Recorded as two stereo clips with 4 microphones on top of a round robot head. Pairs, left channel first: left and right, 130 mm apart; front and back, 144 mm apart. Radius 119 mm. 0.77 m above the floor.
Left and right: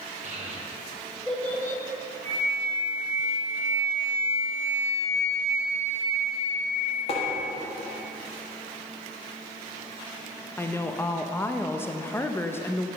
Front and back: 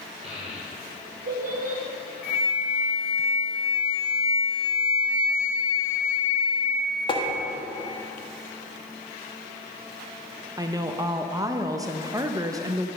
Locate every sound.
0.2 s a child speaking: 95° right, 1.1 m; by 1.8 s 155° left, 1.3 m
2.2 s a flute: 10° left, 2 m
7.1 s tapping: 50° left, 1.5 m
10.6 s a woman speaking: 145° left, 0.6 m